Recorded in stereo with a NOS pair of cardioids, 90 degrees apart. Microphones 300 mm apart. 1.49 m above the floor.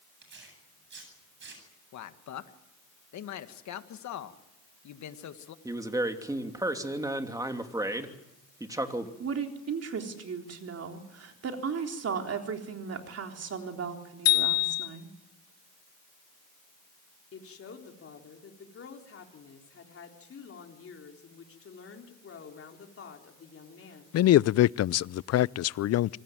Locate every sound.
0.2 s tearing paper: 40° right, 9.5 m
1.9 s a man speaking: 65° left, 2.0 m
5.7 s a man speaking: 10° right, 3 m
9.2 s a woman speaking: 55° right, 4 m
14.2 s a bicycle bell: 50° left, 3 m
17.3 s a woman speaking: 45° left, 4 m
24.1 s a man speaking: 60° left, 0.5 m